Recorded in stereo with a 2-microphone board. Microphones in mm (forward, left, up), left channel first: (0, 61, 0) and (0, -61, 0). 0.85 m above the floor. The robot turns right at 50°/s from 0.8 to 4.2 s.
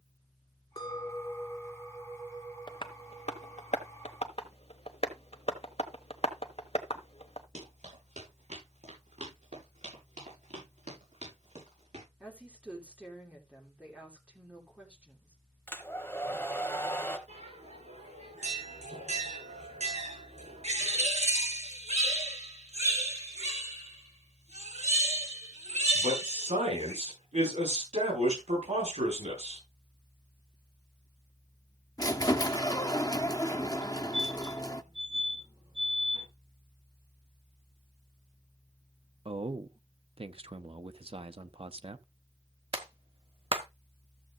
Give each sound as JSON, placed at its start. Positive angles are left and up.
{"t": 0.8, "sound": "a clink", "azimuth_deg": 135, "distance_m": 1.7}
{"t": 2.7, "sound": "tapping", "side_deg": 40, "distance_m": 1.1}
{"t": 7.5, "sound": "running footsteps", "side_deg": -85, "distance_m": 8.0}
{"t": 12.2, "sound": "a woman speaking", "side_deg": -10, "distance_m": 2.5}
{"t": 15.7, "sound": "a hair dryer", "side_deg": 15, "distance_m": 1.6}
{"t": 17.3, "sound": "a bell", "side_deg": -80, "distance_m": 9.5}
{"t": 20.6, "sound": "a bird", "side_deg": -70, "distance_m": 3.0}
{"t": 25.9, "sound": "a man speaking", "side_deg": -80, "distance_m": 9.5}
{"t": 32.0, "sound": "a squeak", "side_deg": 30, "distance_m": 0.6}
{"t": 33.8, "sound": "a fire alarm", "side_deg": -50, "distance_m": 4.5}
{"t": 39.2, "sound": "a man speaking", "side_deg": -50, "distance_m": 0.7}
{"t": 42.7, "sound": "a clap", "side_deg": -50, "distance_m": 1.2}